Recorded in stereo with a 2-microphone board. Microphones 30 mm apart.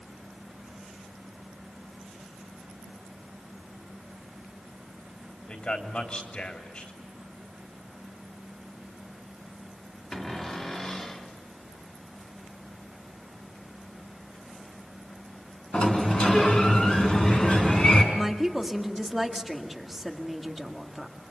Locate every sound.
5.5 s a man speaking: 45° left (ahead or behind), 3.5 m
10.1 s a cupboard door: 20° left (ahead or behind), 2.5 m
15.7 s a sliding door: 30° left (ahead or behind), 3 m
18.1 s a woman speaking: 15° right (ahead or behind), 2.0 m